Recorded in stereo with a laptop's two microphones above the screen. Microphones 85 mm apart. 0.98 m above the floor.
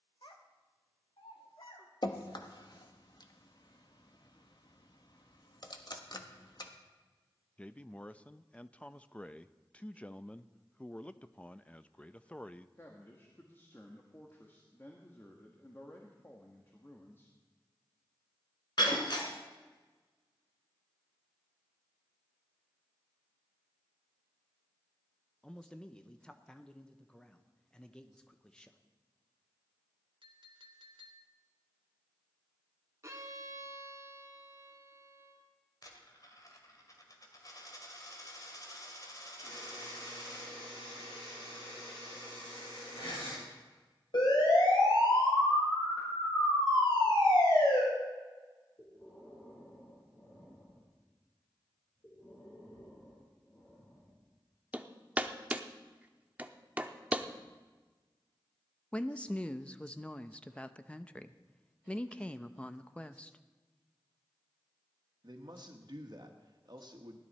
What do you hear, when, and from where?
0.2 s a child speaking: 65° left (ahead or behind), 1.7 m; by 1.9 s 70° left (ahead or behind), 2 m
2.0 s dripping: 55° left (ahead or behind), 1.2 m
7.6 s a man speaking: 15° left (ahead or behind), 0.5 m
12.8 s a man speaking: 25° left (ahead or behind), 1.5 m
18.8 s breaking glass: 60° left (ahead or behind), 2.5 m
25.4 s a man speaking: 10° left (ahead or behind), 0.7 m
30.2 s a clink: 85° right, 2.0 m
33.0 s a violin: 35° right (ahead or behind), 1.5 m
35.8 s a dropped coin: 45° left (ahead or behind), 2 m
39.4 s a buzzer: 75° left (ahead or behind), 6.5 m
44.1 s a siren: 70° left (ahead or behind), 6.5 m; by 47.8 s 80° left, 6.5 m
48.8 s breathing: 35° left (ahead or behind), 5 m
54.7 s hammering: 20° right (ahead or behind), 0.6 m
58.9 s a woman speaking: 15° left (ahead or behind), 0.7 m
65.2 s a man speaking: 55° right (ahead or behind), 1.2 m